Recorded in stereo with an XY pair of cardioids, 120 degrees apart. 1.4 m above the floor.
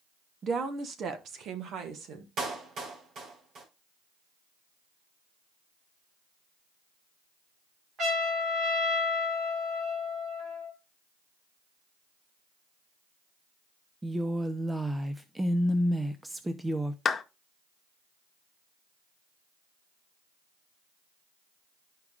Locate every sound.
0.4 s a woman speaking: 35° right, 0.8 m; by 2.3 s 70° right, 1.7 m
2.4 s a clap: 50° right, 4 m
8.0 s a trumpet: 50° right, 3.5 m
14.0 s a woman speaking: 10° right, 0.5 m
17.1 s a clap: 30° left, 0.7 m